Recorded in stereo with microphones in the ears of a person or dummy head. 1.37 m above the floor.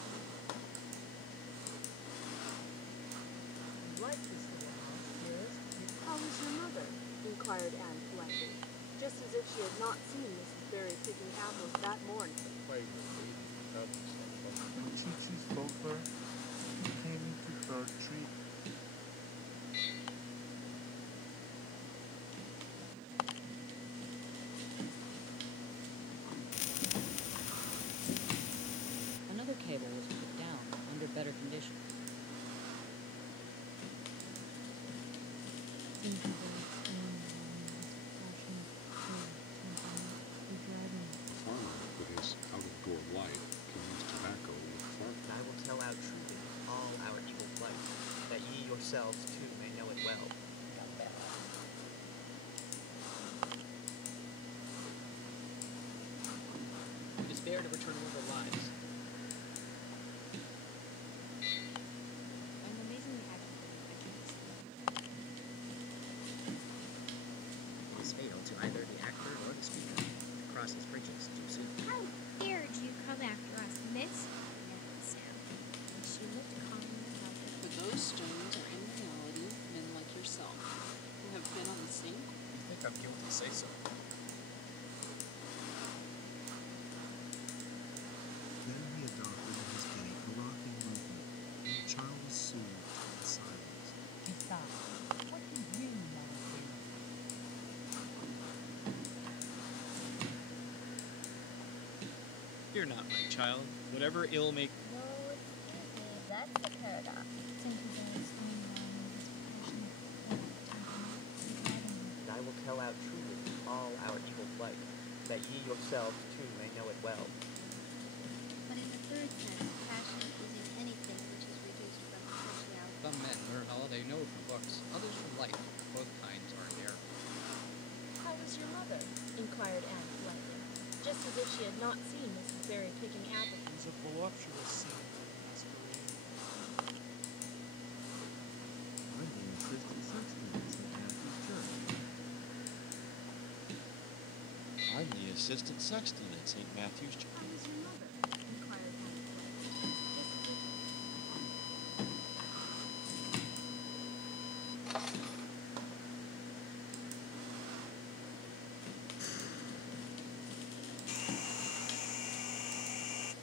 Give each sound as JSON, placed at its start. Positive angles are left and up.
{"t": 3.8, "sound": "a woman speaking", "side_deg": 50}
{"t": 6.1, "sound": "a woman speaking", "side_deg": 20}
{"t": 12.4, "sound": "a man speaking", "side_deg": 50}
{"t": 14.8, "sound": "a man speaking", "side_deg": -15}
{"t": 26.5, "sound": "a thud", "side_deg": 40}
{"t": 29.3, "sound": "a man speaking", "side_deg": -30}
{"t": 36.0, "sound": "a woman speaking", "side_deg": -55}
{"t": 41.3, "sound": "a man speaking", "side_deg": 65}
{"t": 45.2, "sound": "a man speaking", "side_deg": 85}
{"t": 50.7, "sound": "a man speaking", "side_deg": 70}
{"t": 57.2, "sound": "a man speaking", "side_deg": 35}
{"t": 62.6, "sound": "a woman speaking", "side_deg": 35}
{"t": 67.9, "sound": "a man speaking", "side_deg": 60}
{"t": 71.8, "sound": "a woman speaking", "side_deg": 45}
{"t": 77.6, "sound": "a woman speaking", "side_deg": 35}
{"t": 82.5, "sound": "a man speaking", "side_deg": 75}
{"t": 88.6, "sound": "a man speaking", "side_deg": 60}
{"t": 94.3, "sound": "a woman speaking", "side_deg": 45}
{"t": 102.7, "sound": "a man speaking", "side_deg": 60}
{"t": 104.8, "sound": "a woman speaking", "side_deg": 25}
{"t": 107.6, "sound": "a woman speaking", "side_deg": 75}
{"t": 112.2, "sound": "a man speaking", "side_deg": 25}
{"t": 118.7, "sound": "a woman speaking", "side_deg": 65}
{"t": 123.0, "sound": "a man speaking", "side_deg": 60}
{"t": 128.2, "sound": "a woman speaking", "side_deg": 40}
{"t": 133.7, "sound": "a man speaking", "side_deg": -40}
{"t": 139.1, "sound": "a man speaking", "side_deg": 65}
{"t": 144.9, "sound": "a man speaking", "side_deg": 60}
{"t": 147.3, "sound": "a woman speaking", "side_deg": -75}
{"t": 149.6, "sound": "a violin", "side_deg": 70}
{"t": 154.9, "sound": "a drawer", "side_deg": 0}
{"t": 159.2, "sound": "a door slam", "side_deg": 55}
{"t": 161.1, "sound": "a hair dryer", "side_deg": 40}